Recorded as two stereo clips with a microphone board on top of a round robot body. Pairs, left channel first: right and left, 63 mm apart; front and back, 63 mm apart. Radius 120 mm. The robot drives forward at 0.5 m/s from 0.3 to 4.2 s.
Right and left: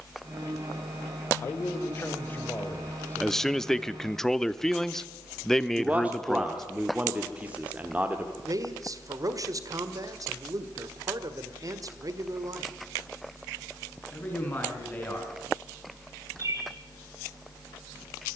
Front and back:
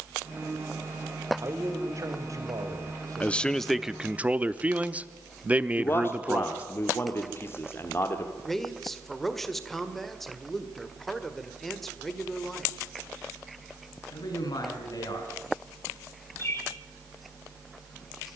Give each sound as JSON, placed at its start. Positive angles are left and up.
{"t": 1.4, "sound": "a man speaking", "azimuth_deg": -145, "distance_m": 2.0}
{"t": 3.2, "sound": "a man speaking", "azimuth_deg": -15, "distance_m": 0.8}
{"t": 5.8, "sound": "a man speaking", "azimuth_deg": 30, "distance_m": 1.8}
{"t": 8.4, "sound": "a man speaking", "azimuth_deg": 85, "distance_m": 1.7}
{"t": 14.1, "sound": "a man speaking", "azimuth_deg": -25, "distance_m": 5.0}
{"t": 16.4, "sound": "a bird", "azimuth_deg": 50, "distance_m": 5.0}